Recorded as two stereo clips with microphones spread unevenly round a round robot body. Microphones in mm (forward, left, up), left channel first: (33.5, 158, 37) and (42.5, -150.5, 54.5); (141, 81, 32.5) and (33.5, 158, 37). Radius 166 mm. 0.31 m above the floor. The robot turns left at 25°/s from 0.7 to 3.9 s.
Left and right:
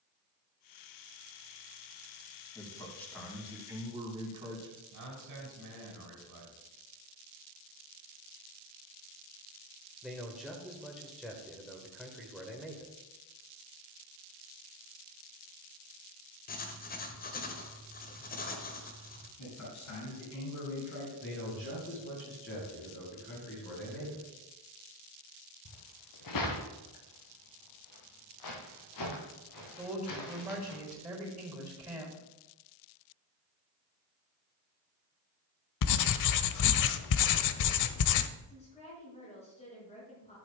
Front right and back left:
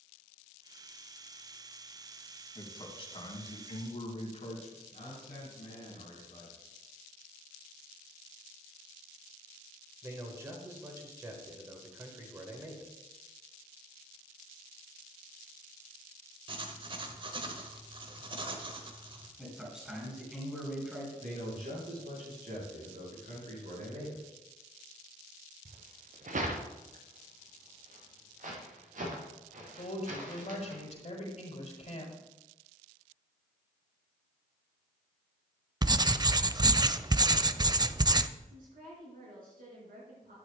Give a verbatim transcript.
As such times the angler recharges. Nonsense man, Rosebud. They know just as much as Jeff did about the countries where they make it. At such times the angler recharges. They know just as much as Jeff did about the countries where they make it. Soldiers were marching into every English camp. Some scraggy myrtles stood in broken pots.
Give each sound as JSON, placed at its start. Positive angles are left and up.
{"t": 2.5, "sound": "a man speaking", "azimuth_deg": 20, "distance_m": 3.5}
{"t": 4.9, "sound": "a man speaking", "azimuth_deg": -70, "distance_m": 3.0}
{"t": 10.0, "sound": "a man speaking", "azimuth_deg": 175, "distance_m": 1.5}
{"t": 16.5, "sound": "writing", "azimuth_deg": 125, "distance_m": 1.2}
{"t": 19.4, "sound": "a man speaking", "azimuth_deg": 60, "distance_m": 4.0}
{"t": 21.2, "sound": "a man speaking", "azimuth_deg": 145, "distance_m": 5.5}
{"t": 25.6, "sound": "footsteps", "azimuth_deg": 125, "distance_m": 2.0}
{"t": 29.8, "sound": "a woman speaking", "azimuth_deg": -10, "distance_m": 4.5}
{"t": 35.8, "sound": "writing", "azimuth_deg": 80, "distance_m": 0.6}
{"t": 38.5, "sound": "a woman speaking", "azimuth_deg": 160, "distance_m": 4.5}